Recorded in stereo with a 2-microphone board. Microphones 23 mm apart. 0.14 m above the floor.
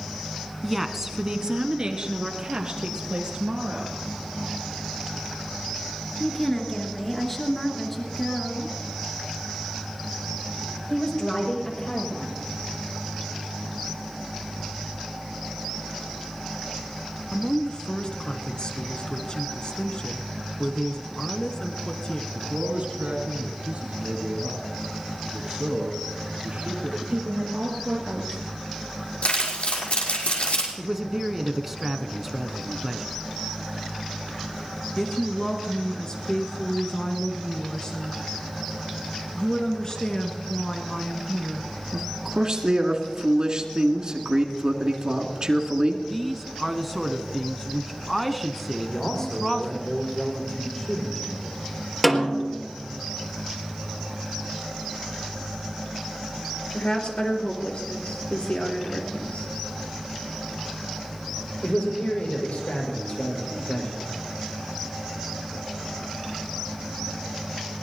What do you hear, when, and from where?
0.6 s a woman speaking: centre (ahead or behind), 1.1 m; by 4.0 s 40° right (ahead or behind), 4 m
6.2 s a woman speaking: 10° left (ahead or behind), 2.5 m
10.9 s a woman speaking: 40° left (ahead or behind), 7 m
17.3 s a woman speaking: 40° left (ahead or behind), 1.4 m
22.3 s a man speaking: 60° right (ahead or behind), 8.5 m
27.0 s a woman speaking: 30° right (ahead or behind), 3 m
29.2 s crumpling: 60° left (ahead or behind), 5 m
30.8 s a man speaking: 10° right (ahead or behind), 1.1 m
35.0 s a woman speaking: 35° left (ahead or behind), 1.8 m
41.9 s a man speaking: 35° right (ahead or behind), 2.0 m
46.1 s a man speaking: 5° left (ahead or behind), 1.0 m
48.9 s a man speaking: 20° left (ahead or behind), 5.5 m
52.0 s a snare drum: 10° left (ahead or behind), 3.5 m
56.7 s a woman speaking: 60° left (ahead or behind), 3.5 m
61.6 s a man speaking: 75° left (ahead or behind), 6 m